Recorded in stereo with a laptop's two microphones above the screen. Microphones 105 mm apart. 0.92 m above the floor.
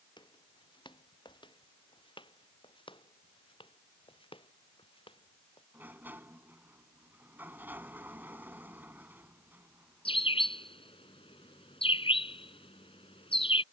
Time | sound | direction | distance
0.2 | footsteps | 45° left (ahead or behind) | ?
5.7 | a sliding door | 15° right (ahead or behind) | ?
10.1 | a bird | 55° left (ahead or behind) | ?